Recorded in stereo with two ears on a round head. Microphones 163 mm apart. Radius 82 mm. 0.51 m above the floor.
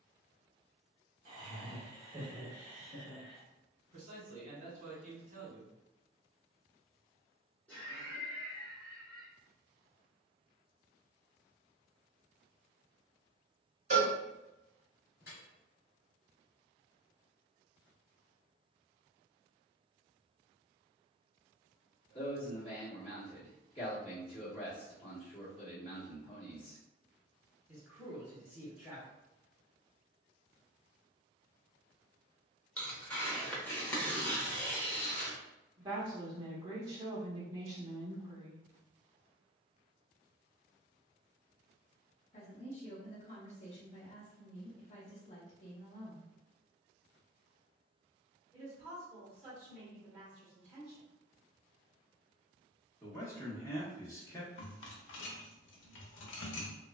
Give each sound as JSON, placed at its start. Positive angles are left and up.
{"t": 1.2, "sound": "laughter", "side_deg": -35, "distance_m": 1.3}
{"t": 3.9, "sound": "a man speaking", "side_deg": -40, "distance_m": 1.3}
{"t": 7.7, "sound": "laughter", "side_deg": 10, "distance_m": 1.4}
{"t": 13.9, "sound": "a cowbell", "side_deg": -40, "distance_m": 1.4}
{"t": 15.2, "sound": "dripping", "side_deg": 60, "distance_m": 1.2}
{"t": 22.1, "sound": "a man speaking", "side_deg": 35, "distance_m": 0.9}
{"t": 27.7, "sound": "a man speaking", "side_deg": 0, "distance_m": 1.0}
{"t": 32.8, "sound": "tearing paper", "side_deg": 10, "distance_m": 0.6}
{"t": 35.8, "sound": "a woman speaking", "side_deg": -20, "distance_m": 1.0}
{"t": 42.3, "sound": "a woman speaking", "side_deg": 40, "distance_m": 0.9}
{"t": 48.5, "sound": "a woman speaking", "side_deg": -10, "distance_m": 1.4}
{"t": 53.0, "sound": "a man speaking", "side_deg": 20, "distance_m": 0.7}
{"t": 54.6, "sound": "a rattle", "side_deg": 75, "distance_m": 0.6}